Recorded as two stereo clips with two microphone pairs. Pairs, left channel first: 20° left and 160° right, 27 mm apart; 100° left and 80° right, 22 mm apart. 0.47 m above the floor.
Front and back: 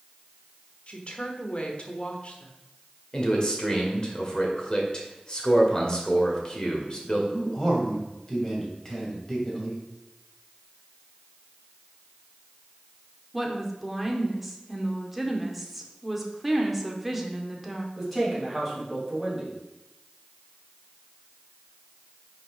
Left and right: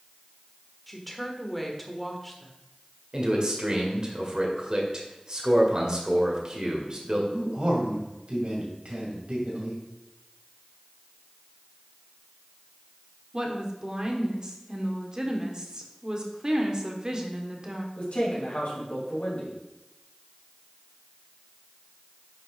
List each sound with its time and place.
0.9 s a woman speaking: 15° left, 1.3 m
3.1 s a man speaking: 35° right, 2.0 m
7.3 s a man speaking: 50° right, 3 m
13.3 s a woman speaking: 85° right, 1.3 m
18.0 s a man speaking: 110° left, 3.5 m